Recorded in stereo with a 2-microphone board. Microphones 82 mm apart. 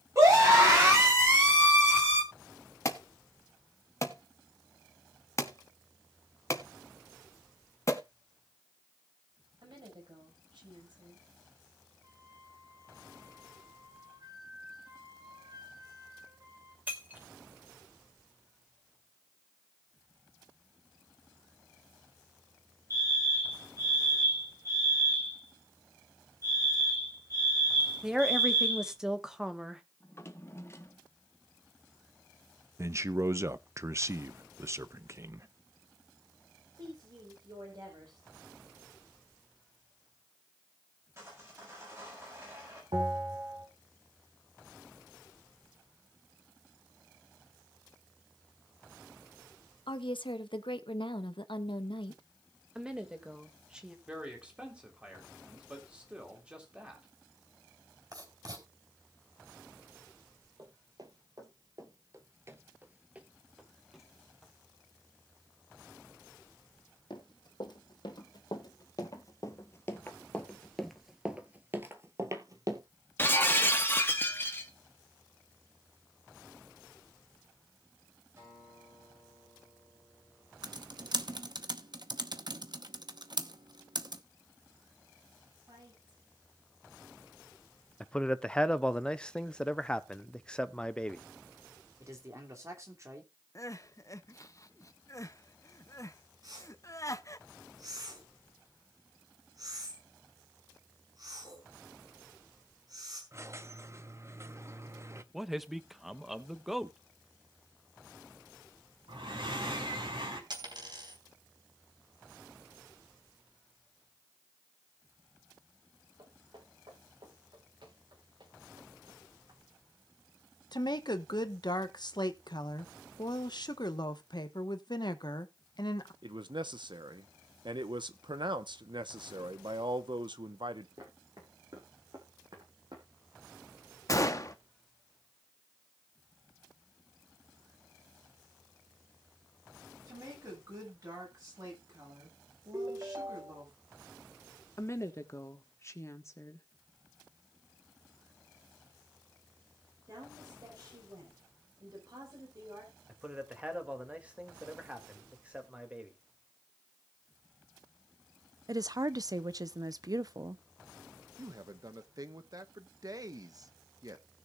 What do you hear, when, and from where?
0.1 s a scream: 40° right (ahead or behind), 5.5 m; by 2.2 s 35° right (ahead or behind), 6.5 m
2.9 s an alarm: 35° left (ahead or behind), 1.5 m
9.6 s a woman speaking: 65° right (ahead or behind), 6 m
12.0 s a flute: 55° right (ahead or behind), 6.5 m
16.9 s breaking glass: 20° right (ahead or behind), 3 m
22.9 s a fire alarm: 40° right (ahead or behind), 7.5 m
28.0 s a woman speaking: 5° right (ahead or behind), 1.2 m
30.0 s a drawer: 30° left (ahead or behind), 1.1 m
32.8 s a man speaking: 35° right (ahead or behind), 0.6 m
36.8 s a woman speaking: 55° right (ahead or behind), 4.5 m
41.2 s sawing: 35° right (ahead or behind), 6 m
42.9 s a bell: 65° right (ahead or behind), 4 m
49.9 s a woman speaking: 80° left, 1.1 m
52.8 s a woman speaking: 10° right (ahead or behind), 2.0 m
54.1 s a man speaking: 15° right (ahead or behind), 3.5 m
58.1 s writing: 50° right (ahead or behind), 3.5 m
60.6 s footsteps: 45° right (ahead or behind), 2.5 m; by 64.5 s 5° left (ahead or behind), 2.5 m
67.1 s running footsteps: 65° left (ahead or behind), 3.5 m; by 72.8 s 45° right (ahead or behind), 2 m
73.2 s breaking glass: 25° left (ahead or behind), 1.3 m
78.4 s a guitar: 35° right (ahead or behind), 7.5 m
80.6 s typing on a keyboard: 60° right (ahead or behind), 0.8 m
85.5 s a woman speaking: 50° right (ahead or behind), 8 m
88.0 s a man speaking: 10° left (ahead or behind), 0.6 m
92.0 s a man speaking: 35° right (ahead or behind), 2.5 m
93.5 s crying: 40° left (ahead or behind), 0.6 m
96.4 s a whoosh: 50° right (ahead or behind), 4.5 m
103.3 s a squeak: 35° right (ahead or behind), 0.7 m
105.3 s a man speaking: 5° right (ahead or behind), 0.8 m
109.1 s breathing: 80° right, 3 m
110.5 s a dropped coin: 65° right (ahead or behind), 3.5 m
116.2 s footsteps: 70° right (ahead or behind), 5.5 m; by 119.6 s 60° right (ahead or behind), 3 m
120.7 s a woman speaking: 60° left (ahead or behind), 1.1 m
126.2 s a man speaking: 70° right (ahead or behind), 0.9 m
131.0 s footsteps: 50° right (ahead or behind), 5.5 m; by 133.1 s 60° right (ahead or behind), 3 m
134.1 s a gunshot: 40° left (ahead or behind), 0.9 m
140.1 s a woman speaking: 45° right (ahead or behind), 8 m
142.7 s a ringtone: 40° right (ahead or behind), 1.0 m
144.8 s a woman speaking: 35° left (ahead or behind), 1.3 m
150.1 s a woman speaking: 45° right (ahead or behind), 5 m
153.1 s a man speaking: 15° right (ahead or behind), 2 m
158.7 s a woman speaking: 50° right (ahead or behind), 0.6 m
161.4 s a man speaking: 50° right (ahead or behind), 0.8 m